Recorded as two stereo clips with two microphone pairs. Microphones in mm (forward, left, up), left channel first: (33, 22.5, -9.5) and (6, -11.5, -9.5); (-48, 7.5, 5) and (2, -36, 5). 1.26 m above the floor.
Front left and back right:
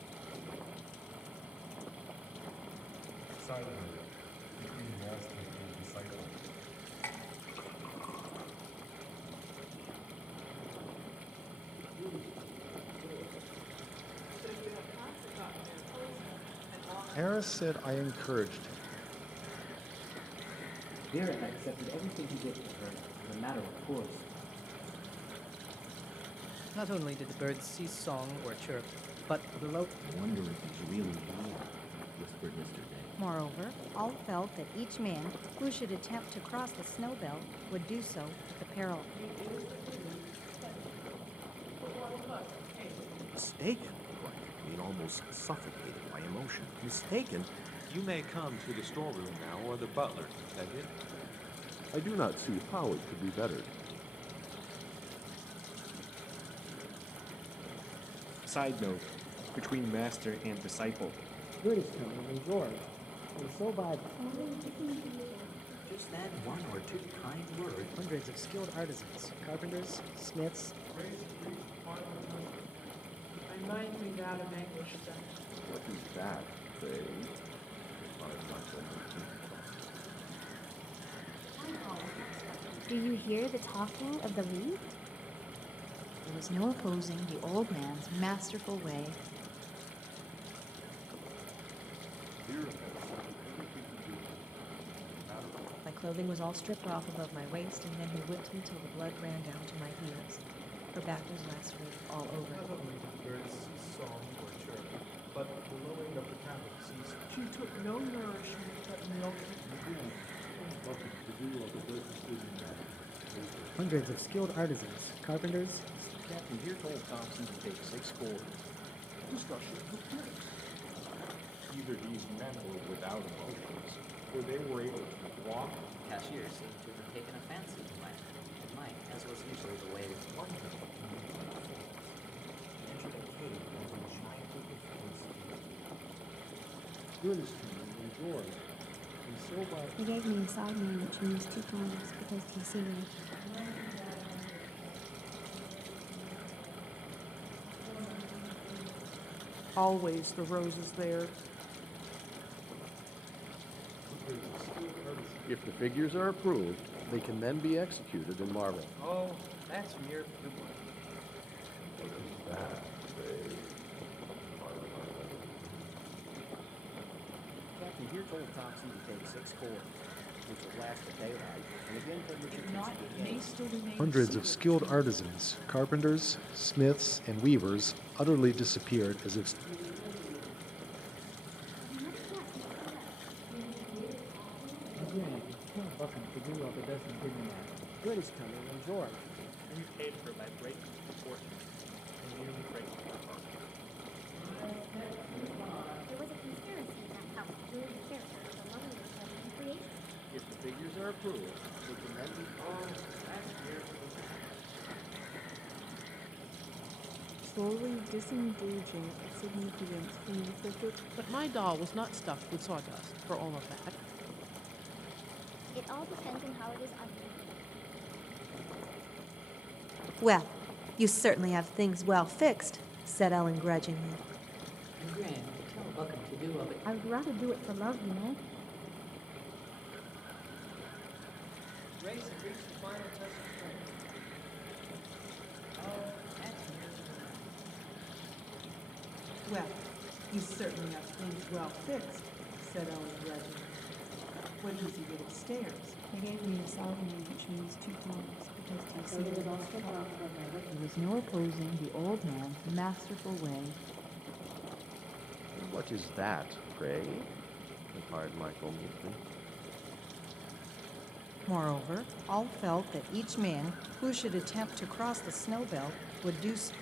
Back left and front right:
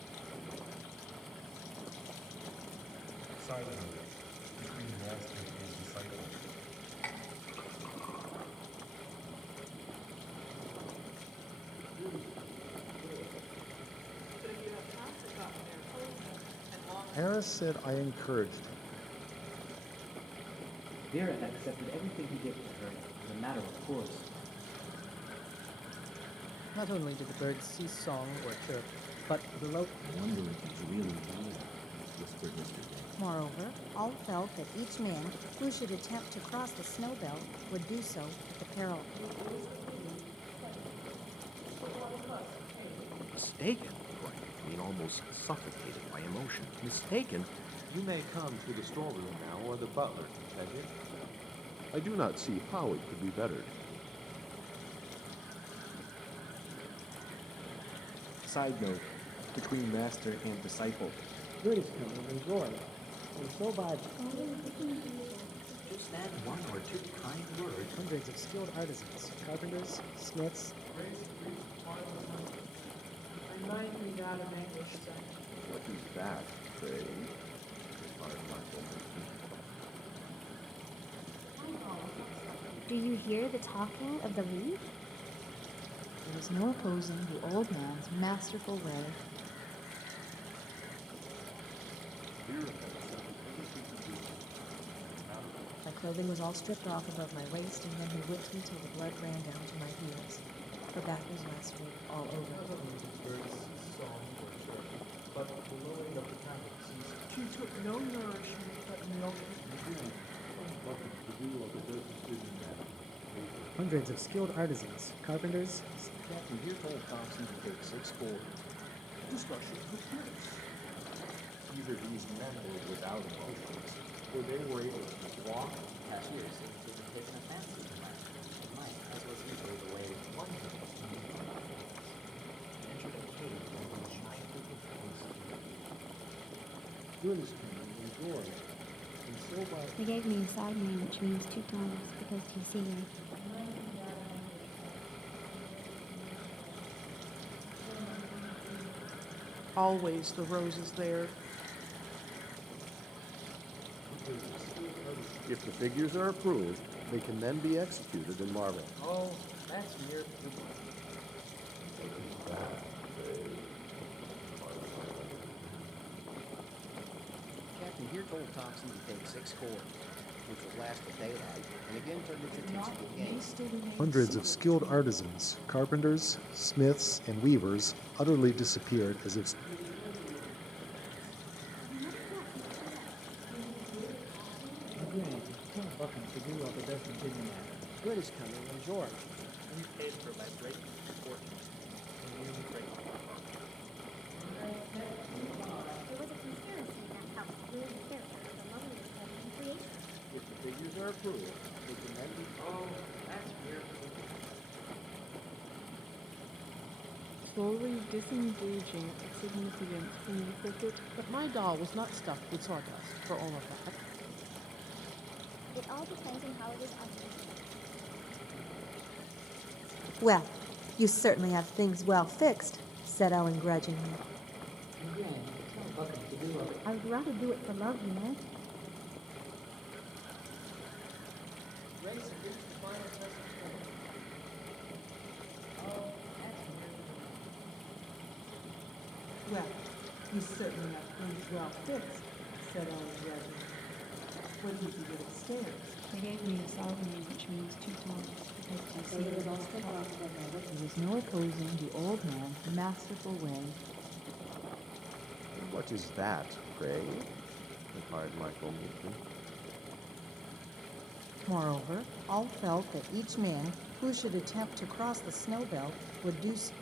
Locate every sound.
3.4 s a man speaking: 40° left, 6.5 m
7.0 s a clink: 75° left, 5.5 m
12.0 s a man speaking: 90° right, 4 m
14.4 s a woman speaking: 115° right, 5.5 m
17.1 s a man speaking: 125° left, 0.6 m
21.1 s a man speaking: 65° left, 2.5 m
26.8 s a man speaking: 135° left, 0.6 m
30.0 s a man speaking: 80° right, 1.7 m
33.2 s a woman speaking: 115° left, 0.7 m
39.2 s a woman speaking: 70° right, 9 m
43.3 s a man speaking: 155° right, 0.6 m
47.9 s a man speaking: 45° right, 1.5 m
51.9 s a man speaking: 35° left, 0.5 m
58.5 s a man speaking: 145° left, 1.4 m
61.6 s a man speaking: 25° left, 1.2 m
64.1 s a woman speaking: 135° right, 3 m
65.9 s a man speaking: 80° left, 4.5 m
68.0 s a man speaking: 120° left, 0.8 m
70.8 s a man speaking: 165° right, 9.5 m
73.5 s a woman speaking: 110° left, 4 m
75.5 s a man speaking: 65° left, 1.5 m
81.4 s a woman speaking: 40° right, 9.5 m
82.9 s a woman speaking: 85° left, 0.7 m
86.2 s a woman speaking: 135° left, 1.2 m
92.5 s a man speaking: 90° right, 2 m
95.8 s a woman speaking: 165° left, 1.4 m
102.5 s a man speaking: 150° left, 4.5 m
107.3 s a woman speaking: 80° left, 2 m
109.7 s a man speaking: 35° left, 2 m
113.8 s a man speaking: 10° left, 0.6 m
116.2 s a man speaking: 115° left, 1.6 m
119.2 s a man speaking: straight behind, 1.9 m
121.7 s a man speaking: 80° right, 1.7 m
126.0 s a man speaking: 35° right, 3 m
130.3 s a man speaking: 65° left, 5 m
137.2 s a man speaking: 25° right, 1.0 m
140.0 s a woman speaking: 155° right, 0.8 m
143.3 s a woman speaking: 115° right, 7.5 m
149.8 s a woman speaking: 30° left, 0.9 m
154.1 s a man speaking: 130° left, 4.5 m
155.5 s a man speaking: straight ahead, 0.6 m
159.0 s a man speaking: 145° left, 2 m
161.8 s a man speaking: 30° right, 6.5 m
167.7 s a man speaking: 125° right, 1.1 m
172.5 s a woman speaking: 20° right, 2 m
174.0 s a man speaking: 110° left, 0.6 m
179.6 s a man speaking: 175° right, 8.5 m
181.8 s a woman speaking: 90° right, 2.5 m
183.5 s a woman speaking: 135° right, 9.5 m
185.0 s a man speaking: 65° left, 1.4 m
188.0 s a man speaking: 55° left, 1.0 m
189.7 s a man speaking: 10° left, 1.4 m
194.3 s a woman speaking: 115° right, 9.5 m
196.1 s a woman speaking: 90° right, 2.5 m
200.3 s a man speaking: 160° left, 1.3 m
202.6 s a man speaking: 140° right, 4.5 m
207.4 s a woman speaking: 110° right, 0.5 m
211.2 s a woman speaking: 50° right, 0.6 m
215.8 s a woman speaking: 110° left, 1.0 m
220.2 s a woman speaking: 145° left, 0.6 m
225.0 s a man speaking: 45° right, 3.5 m
226.8 s a woman speaking: 75° right, 1.0 m
231.9 s a man speaking: 55° right, 2.5 m
235.8 s a man speaking: 150° left, 7 m
239.5 s a woman speaking: 140° left, 1.9 m
246.1 s a woman speaking: 65° left, 2.5 m
248.9 s a woman speaking: 85° right, 3 m
250.7 s a woman speaking: 5° right, 0.8 m
255.6 s a man speaking: 70° right, 0.7 m
261.5 s a woman speaking: 45° right, 0.9 m